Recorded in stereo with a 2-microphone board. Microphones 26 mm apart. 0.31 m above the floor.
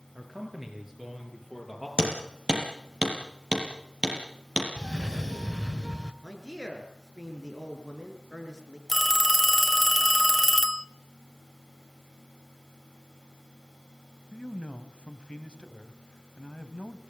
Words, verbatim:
Our company is going before the hall. My dear, screamed the old woman earnestly. Do you know, from Venus to Earth, and I have no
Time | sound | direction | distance
0.1 | a man speaking | 20° right (ahead or behind) | 5.5 m
2.0 | hammering | 35° right (ahead or behind) | 5.5 m
4.8 | a cough | 25° right (ahead or behind) | 1.5 m
6.2 | a man speaking | 15° right (ahead or behind) | 5 m
8.9 | a phone ringing | 5° right (ahead or behind) | 0.7 m
14.3 | a man speaking | 40° left (ahead or behind) | 2 m